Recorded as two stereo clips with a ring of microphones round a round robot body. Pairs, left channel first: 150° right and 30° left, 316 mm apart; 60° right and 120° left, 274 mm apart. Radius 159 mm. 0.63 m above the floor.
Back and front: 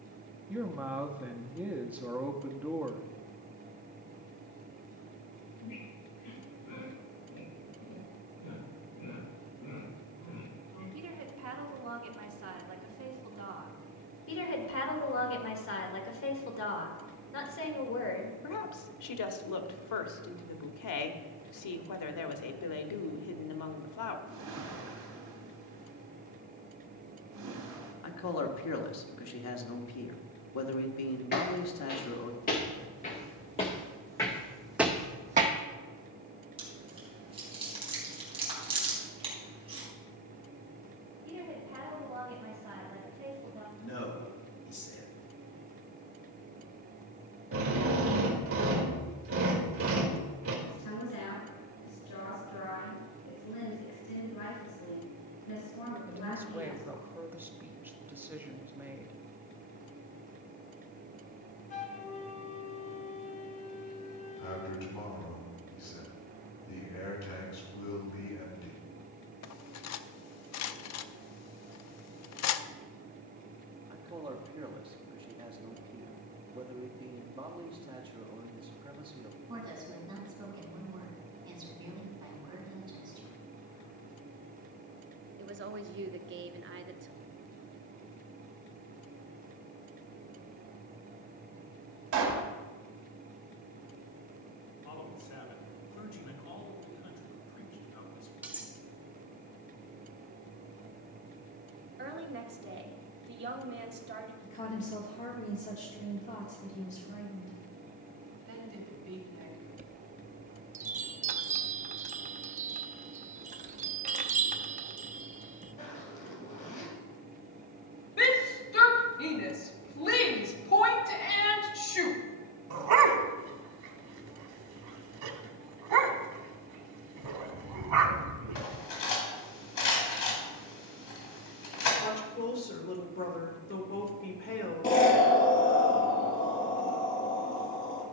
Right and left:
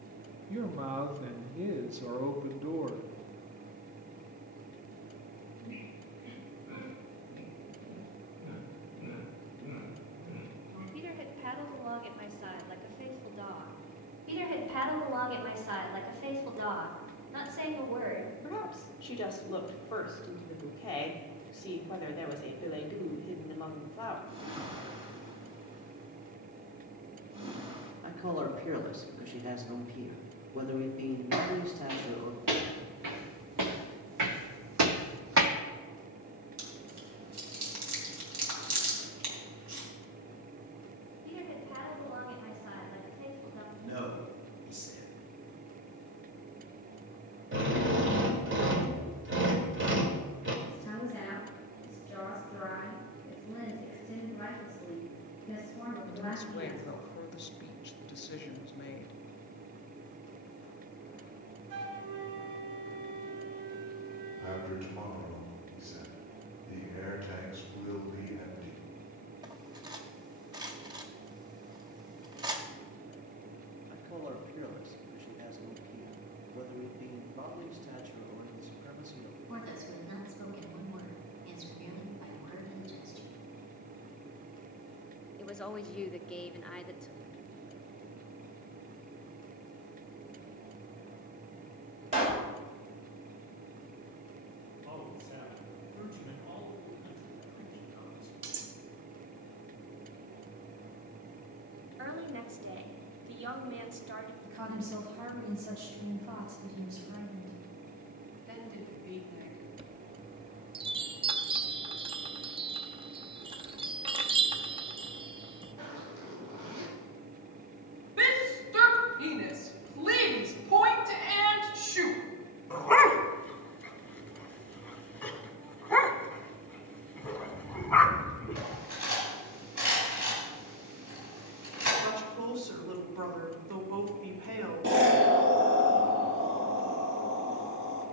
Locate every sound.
0.5 s a man speaking: 110° left, 0.9 m
5.6 s a squeak: straight behind, 5 m
10.9 s a woman speaking: 65° left, 1.4 m
14.3 s a woman speaking: 160° left, 1.9 m
18.4 s a woman speaking: 135° right, 1.1 m
24.3 s a whoosh: 50° left, 2.5 m
28.0 s a man speaking: 175° right, 1.3 m
31.3 s footsteps: 150° left, 4 m; by 35.5 s 85° left, 1.1 m
36.6 s chewing: 100° left, 3.5 m
41.2 s a woman speaking: 100° left, 3 m
43.7 s a man speaking: 155° left, 4 m
47.5 s a drill: 75° left, 1.8 m
50.6 s a woman speaking: 140° right, 3 m
56.1 s a woman speaking: 50° right, 0.8 m
61.7 s a flute: 140° left, 0.8 m
64.4 s a man speaking: 170° right, 6 m
69.4 s cutlery clinking: 170° right, 0.5 m
73.9 s a man speaking: 90° left, 1.3 m
79.5 s a woman speaking: 105° left, 4 m
85.4 s a woman speaking: 25° left, 0.7 m
92.1 s a pop: 55° left, 2.5 m
94.8 s a man speaking: 165° right, 2.5 m
98.4 s cutlery clinking: 115° left, 1.1 m
102.0 s a woman speaking: 80° left, 1.5 m
104.4 s a woman speaking: 145° left, 1.3 m
108.5 s a woman speaking: 70° left, 3 m
109.8 s a chime: 70° left, 0.5 m
115.8 s a zipper: 145° left, 2.5 m
118.2 s a shout: 155° left, 1.8 m
122.7 s a dog barking: 25° left, 1.3 m
128.6 s cutlery clinking: 175° right, 3 m
132.0 s a woman speaking: 155° left, 2 m
134.8 s an explosion: 155° left, 1.7 m